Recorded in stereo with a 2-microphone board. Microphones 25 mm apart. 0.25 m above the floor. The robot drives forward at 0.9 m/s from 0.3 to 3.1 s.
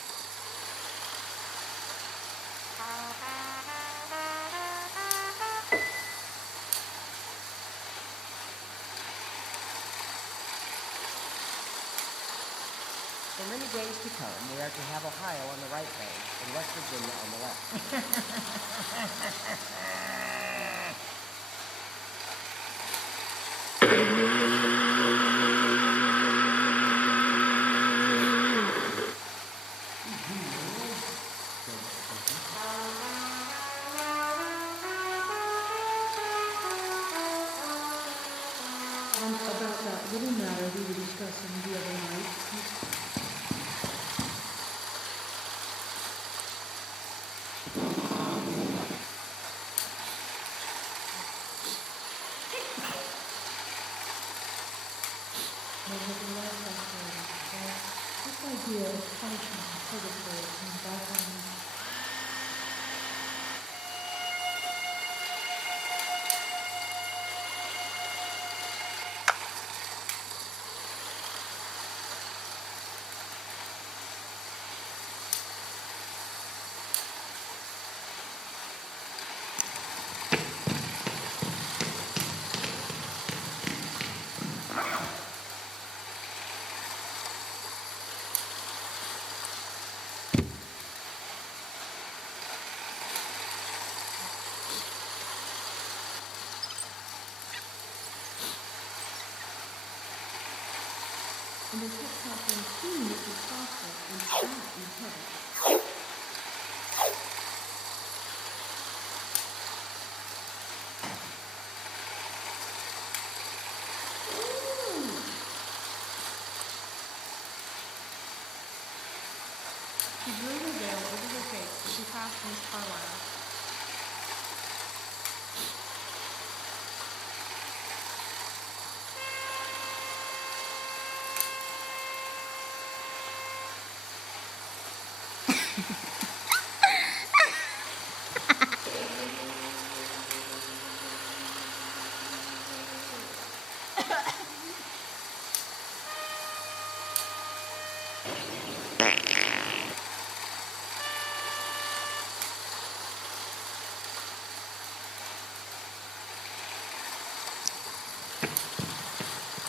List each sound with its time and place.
2.8 s a trumpet: 30° right (ahead or behind), 1.0 m; by 5.6 s 40° right (ahead or behind), 0.9 m
5.7 s a piano: 5° right (ahead or behind), 1.7 m
13.4 s a man speaking: 40° right (ahead or behind), 1.5 m
17.7 s laughter: 40° right (ahead or behind), 2 m
23.8 s a blender: 75° left (ahead or behind), 0.6 m
30.0 s a man speaking: 45° right (ahead or behind), 5 m
32.5 s a trumpet: 75° right (ahead or behind), 7 m
39.2 s a woman speaking: 55° left (ahead or behind), 5 m
42.8 s knocking: 25° right (ahead or behind), 3.5 m
47.7 s tape being pulled: 70° right (ahead or behind), 0.6 m
52.5 s a sneeze: 50° right (ahead or behind), 3.5 m
55.9 s a woman speaking: 20° right (ahead or behind), 5.5 m
61.7 s a hair dryer: 50° left (ahead or behind), 2.5 m
63.7 s a violin: 40° right (ahead or behind), 7 m
69.3 s a clap: 10° right (ahead or behind), 0.8 m
79.6 s footsteps: 50° right (ahead or behind), 1.2 m; by 84.6 s 10° right (ahead or behind), 8.5 m
84.7 s a zipper: 45° left (ahead or behind), 2.5 m
90.3 s a thud: 40° left (ahead or behind), 0.5 m
96.6 s a squeak: 15° left (ahead or behind), 1.5 m
101.7 s a woman speaking: centre (ahead or behind), 3.5 m
104.3 s tape being pulled: 65° left (ahead or behind), 1.1 m
111.0 s a gunshot: 20° left (ahead or behind), 1.1 m
114.3 s a cat meowing: 20° left (ahead or behind), 6.5 m
120.2 s a woman speaking: 30° right (ahead or behind), 2.5 m
129.2 s a trumpet: 75° left (ahead or behind), 3 m
135.5 s a giggle: 15° right (ahead or behind), 0.5 m
138.8 s a blender: 75° left (ahead or behind), 4.5 m
144.0 s a cough: 10° left (ahead or behind), 0.9 m
146.1 s a trumpet: centre (ahead or behind), 9 m
148.2 s a bird: 60° left (ahead or behind), 0.8 m
151.0 s a trumpet: 50° left (ahead or behind), 1.3 m
157.7 s footsteps: 15° right (ahead or behind), 0.7 m; by 159.6 s 70° right (ahead or behind), 2 m